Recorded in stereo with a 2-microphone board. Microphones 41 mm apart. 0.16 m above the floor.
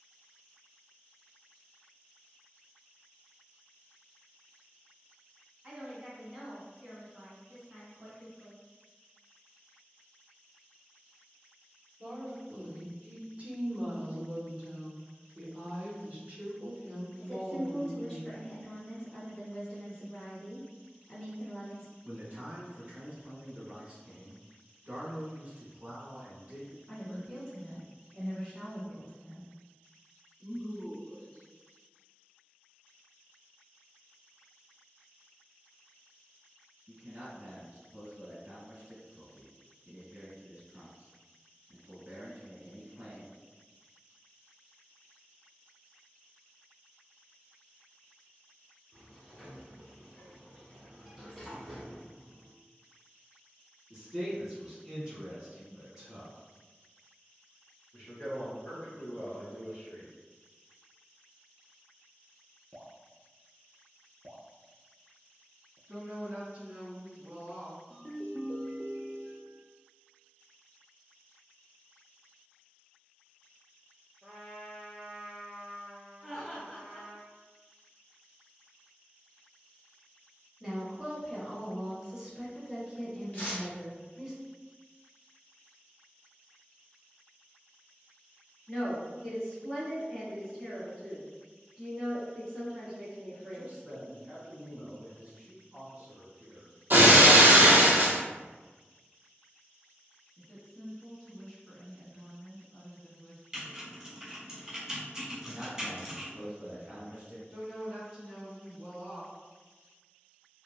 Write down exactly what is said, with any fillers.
I don't exactly know, Kira replied, this time quite truthfully. Far up only eighteen miles above the town, the eye of this cheerful young Is it simple cavalryman to wish for any adornments other than wisdom and sobriety? Amin can allow me to. When the time for transplanting the rice came, Darmo used to plow and dig. I never appealed to him, and never shall appeal to him. Good. You cannot, madam, suppose that I found much difficulty in adhering to this promise, and forbearing to make any claim. The statement was interesting, but tough. We shall get along perfectly well, I do assure you. Don't know enough to know who's well off. Now, Quill Pen all along suspected that Kit envied Tiger. He's... No, it is splendid and it is terrible too. Do you know, it sometimes makes me afraid. Just then, Captain Nemo and his chief officer appeared. Is it sinful to wish for any adornment other than wisdom? You cannot, madam, suppose that I found much difficulty. Don't know enough to know who's well off.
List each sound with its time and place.
5.6 s a woman speaking: 20° right (ahead or behind), 1.0 m; by 8.6 s 5° right (ahead or behind), 1.9 m
12.0 s a woman speaking: 35° right (ahead or behind), 1.4 m
17.2 s a woman speaking: 5° left (ahead or behind), 1.9 m
22.0 s a man speaking: 25° right (ahead or behind), 1.2 m
26.9 s a woman speaking: 20° left (ahead or behind), 1.3 m
30.4 s a woman speaking: 5° left (ahead or behind), 1.2 m
36.9 s a man speaking: 30° right (ahead or behind), 1.2 m
48.9 s a sliding door: centre (ahead or behind), 1.4 m
53.9 s a man speaking: 15° right (ahead or behind), 1.3 m
57.9 s a man speaking: 30° left (ahead or behind), 1.5 m
62.7 s dripping: 65° right (ahead or behind), 0.6 m
65.9 s a woman speaking: 25° right (ahead or behind), 1.7 m
67.9 s a ringtone: 25° left (ahead or behind), 1.3 m
74.2 s a trumpet: 20° right (ahead or behind), 0.7 m
76.2 s laughter: 10° left (ahead or behind), 1.1 m
80.6 s a woman speaking: 10° right (ahead or behind), 1.2 m
83.3 s tearing paper: 40° left (ahead or behind), 1.9 m
88.7 s a woman speaking: 5° right (ahead or behind), 1.7 m
93.5 s a man speaking: 15° right (ahead or behind), 1.6 m
96.9 s breaking glass: 55° right (ahead or behind), 0.6 m
100.4 s a woman speaking: 10° left (ahead or behind), 1.4 m
103.5 s typing on a keyboard: 15° right (ahead or behind), 1.3 m
105.3 s a man speaking: 25° right (ahead or behind), 1.3 m
107.5 s a woman speaking: 5° right (ahead or behind), 1.1 m